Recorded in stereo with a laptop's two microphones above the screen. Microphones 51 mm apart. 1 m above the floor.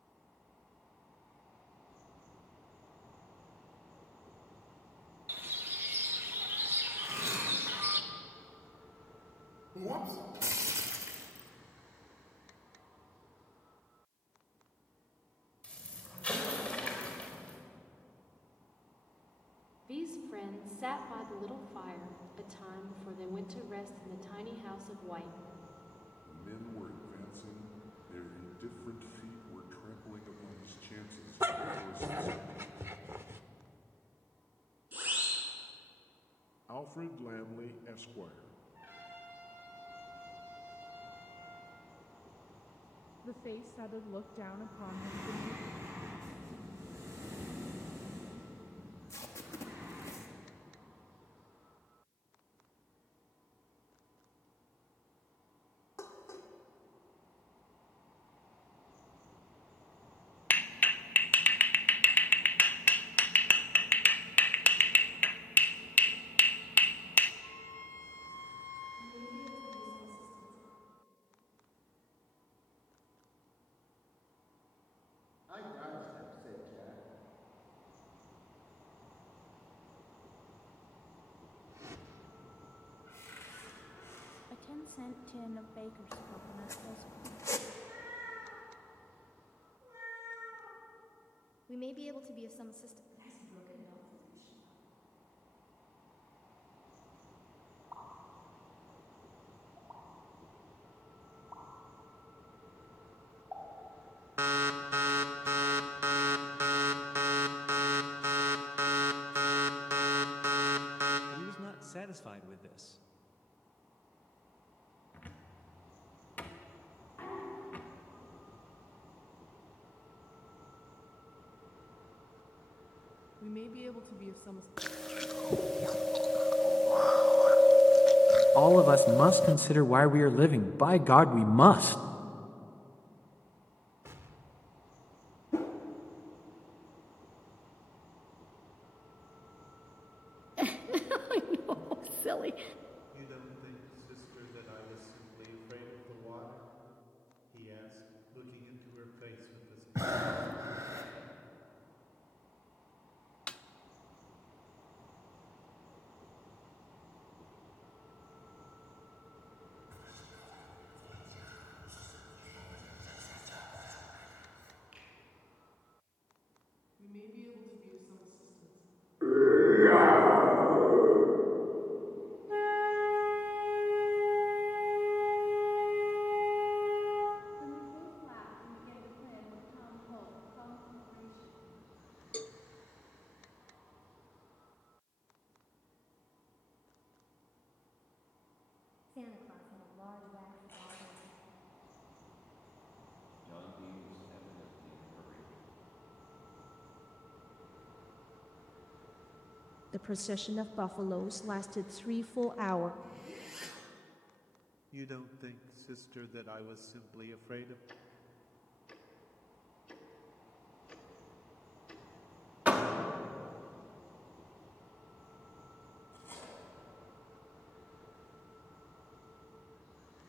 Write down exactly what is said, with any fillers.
Whoops. Vee's friends sat by the little fire a time before they went to rest in the tiny house of white. The men were advancing. Their indifferent feet were trampling upon his chances of horses. Alfred Lamley, Esquire. The face that had looked down upon him beneath. Cent tin of baker's coconut was. We may be able to be of some assistance. He was not satisfied with this. We may be able to be of some... All of us must consider why we are living. By God, we must. I know, silly. You don't think, sister, that I was simply afraid of the water? He asked, looking into her face with this... Santa Claus had a large wax bottle. John Dee was evidently in a hurry. The procession of buffaloes lasted three full hours. You don't think, sister, that I was simply afraid of...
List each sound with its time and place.
5.3 s a bird: 45° right (ahead or behind), 1.0 m
7.0 s cutlery clinking: 75° right (ahead or behind), 7.5 m
9.8 s breaking glass: 75° right (ahead or behind), 1.8 m
15.6 s an explosion: 25° left (ahead or behind), 4.5 m
19.9 s a woman speaking: 20° right (ahead or behind), 2.5 m
26.2 s a man speaking: 45° left (ahead or behind), 2.5 m
31.4 s a dog barking: 55° right (ahead or behind), 0.9 m
34.9 s a siren: 40° right (ahead or behind), 10 m
36.7 s a man speaking: 55° left (ahead or behind), 1.0 m
38.8 s a trumpet: 50° right (ahead or behind), 8 m
43.2 s a woman speaking: 70° left (ahead or behind), 0.5 m
44.7 s breathing: 90° right, 7.5 m
49.1 s tape being pulled: 75° left (ahead or behind), 1.8 m
56.0 s dishes clattering: 65° left (ahead or behind), 2.0 m
60.5 s a clap: 35° left (ahead or behind), 0.6 m
67.4 s a violin: 75° left (ahead or behind), 9.5 m
69.0 s a woman speaking: 60° left (ahead or behind), 7.5 m
75.5 s a woman speaking: 30° right (ahead or behind), 3 m
81.7 s a whoosh: 75° right (ahead or behind), 1.1 m
83.1 s a cupboard door: 60° left (ahead or behind), 3 m
84.5 s a woman speaking: 30° left (ahead or behind), 1.1 m
86.1 s a squeak: 75° left (ahead or behind), 1.2 m
87.7 s a cat meowing: 70° right (ahead or behind), 8 m
91.7 s a woman speaking: 15° left (ahead or behind), 1.4 m
93.1 s a woman speaking: 80° right, 9.5 m
97.9 s a pop: 45° right (ahead or behind), 5 m
104.4 s an alarm: 55° right (ahead or behind), 1.3 m
111.3 s a man speaking: 5° left (ahead or behind), 0.9 m
115.1 s a cupboard door: 35° left (ahead or behind), 1.1 m
117.1 s knocking: 50° left (ahead or behind), 9.5 m
123.4 s a woman speaking: 30° left (ahead or behind), 0.6 m
124.8 s chewing: 10° left (ahead or behind), 0.6 m
128.6 s a man speaking: 40° left (ahead or behind), 0.6 m
134.1 s an explosion: 55° right (ahead or behind), 1.0 m
135.5 s a whoosh: 65° left (ahead or behind), 1.4 m
140.6 s a giggle: 30° right (ahead or behind), 0.6 m
143.1 s a man speaking: 75° right (ahead or behind), 3.5 m
149.9 s breathing: 80° right, 2.5 m
153.5 s a snare drum: 20° left (ahead or behind), 0.7 m
159.9 s whispering: 55° right (ahead or behind), 4 m
164.9 s a finger snap: 30° right (ahead or behind), 8 m
167.0 s a woman speaking: 25° right (ahead or behind), 7.5 m
169.2 s a scream: 75° right (ahead or behind), 2.5 m
172.5 s a flute: 35° right (ahead or behind), 1.3 m
177.6 s a woman speaking: 75° left (ahead or behind), 2 m
182.3 s a cowbell: 25° left (ahead or behind), 0.7 m
189.1 s a woman speaking: 20° right (ahead or behind), 1.5 m
190.5 s tearing paper: 45° left (ahead or behind), 7 m
193.4 s a man speaking: 45° left (ahead or behind), 2 m
199.9 s a woman speaking: centre (ahead or behind), 0.5 m
203.0 s a zipper: 10° right (ahead or behind), 3 m
204.9 s a man speaking: 65° right (ahead or behind), 0.8 m
207.9 s ticking: 25° left (ahead or behind), 1.6 m
212.7 s a door slam: 30° right (ahead or behind), 1.6 m
216.1 s cutlery clinking: 45° left (ahead or behind), 4.5 m